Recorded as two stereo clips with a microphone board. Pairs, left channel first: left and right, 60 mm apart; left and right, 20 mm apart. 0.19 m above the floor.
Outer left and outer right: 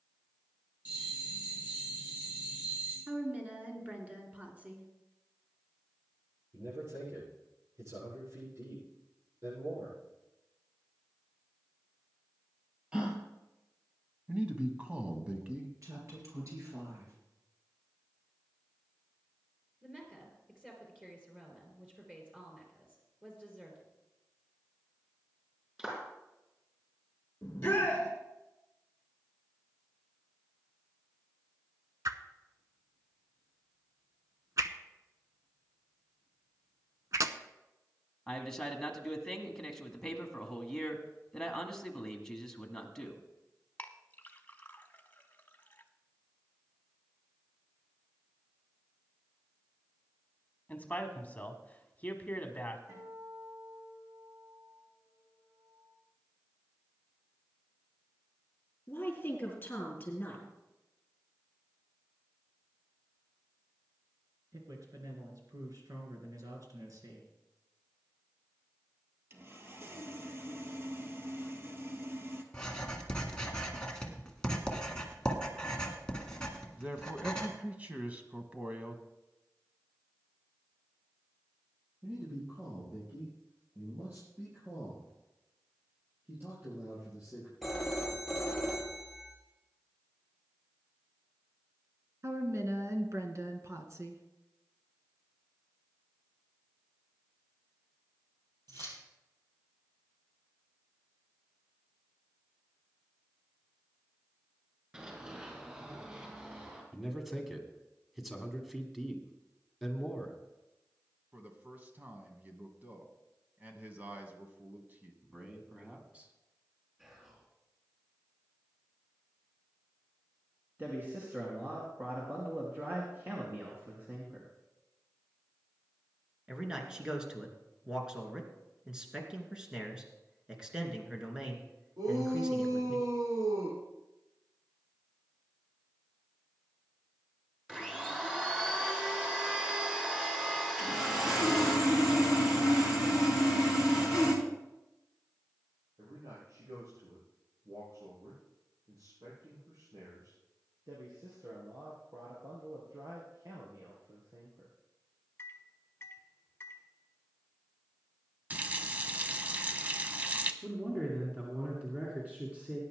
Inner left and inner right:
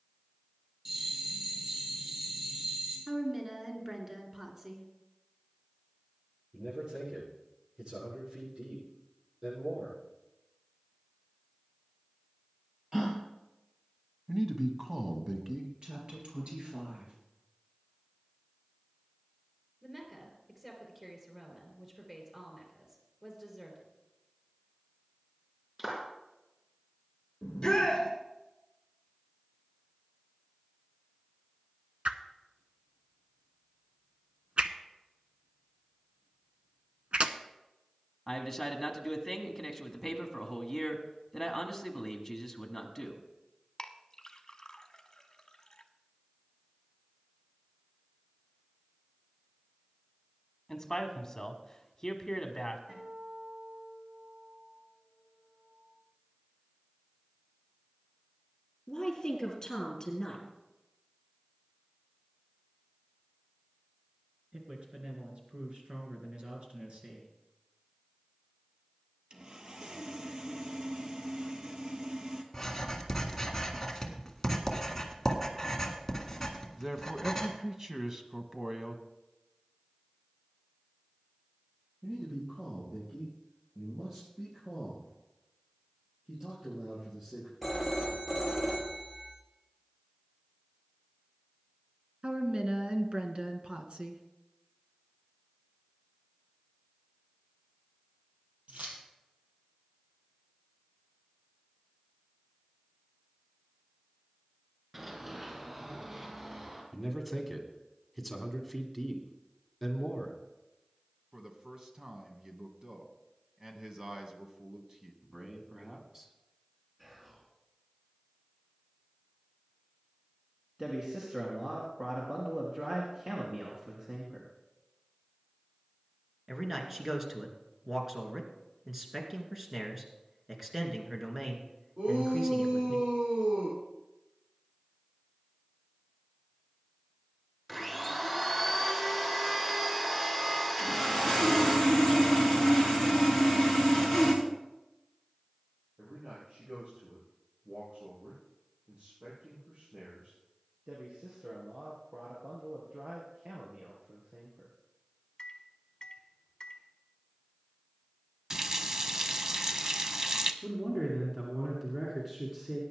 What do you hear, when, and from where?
0.8 s a bell: 25° right (ahead or behind), 4.5 m
3.1 s a woman speaking: 20° right (ahead or behind), 2.5 m
6.5 s a man speaking: 45° right (ahead or behind), 8 m
12.9 s a gasp: 20° right (ahead or behind), 2.5 m
14.3 s a man speaking: 20° right (ahead or behind), 1.5 m
15.8 s a woman speaking: 55° right (ahead or behind), 3.5 m
19.8 s a woman speaking: 20° right (ahead or behind), 3.5 m
25.8 s a clap: 15° right (ahead or behind), 5 m
27.4 s a shout: 25° left (ahead or behind), 2.5 m
32.0 s a whoosh: 60° right (ahead or behind), 0.7 m
38.3 s a man speaking: 10° left (ahead or behind), 1.5 m
43.8 s a clink: 30° left (ahead or behind), 0.9 m
50.7 s a man speaking: 25° left (ahead or behind), 1.2 m
52.9 s a guitar: 50° right (ahead or behind), 5.5 m
58.9 s a woman speaking: 25° left (ahead or behind), 5 m
64.5 s a man speaking: 60° right (ahead or behind), 3 m
69.3 s sawing: 40° right (ahead or behind), 1.4 m
72.5 s writing: 10° left (ahead or behind), 1.8 m
76.8 s a man speaking: 25° right (ahead or behind), 1.1 m
82.0 s a man speaking: 30° right (ahead or behind), 4.5 m
87.6 s a phone ringing: centre (ahead or behind), 3.5 m
92.2 s a woman speaking: 50° right (ahead or behind), 1.9 m
98.7 s keys jangling: 75° right (ahead or behind), 3.5 m
104.9 s running footsteps: 15° right (ahead or behind), 5 m; by 106.8 s 20° right (ahead or behind), 6.5 m
106.9 s a man speaking: centre (ahead or behind), 1.7 m
111.3 s a man speaking: 30° right (ahead or behind), 1.6 m
115.2 s a man speaking: 20° right (ahead or behind), 2.0 m
117.0 s whispering: 10° right (ahead or behind), 4.5 m
120.8 s a man speaking: 35° right (ahead or behind), 2.5 m
126.5 s a man speaking: 15° right (ahead or behind), 2.5 m
132.0 s a shout: 70° right (ahead or behind), 8 m
137.7 s a blender: 10° right (ahead or behind), 2.5 m
140.8 s sawing: 15° right (ahead or behind), 6 m
146.0 s a man speaking: 70° right (ahead or behind), 5 m
150.9 s a man speaking: 70° right (ahead or behind), 3 m
155.4 s a microwave: 35° left (ahead or behind), 1.2 m
158.5 s a running tap: 25° right (ahead or behind), 0.7 m
160.6 s a man speaking: 20° right (ahead or behind), 2.5 m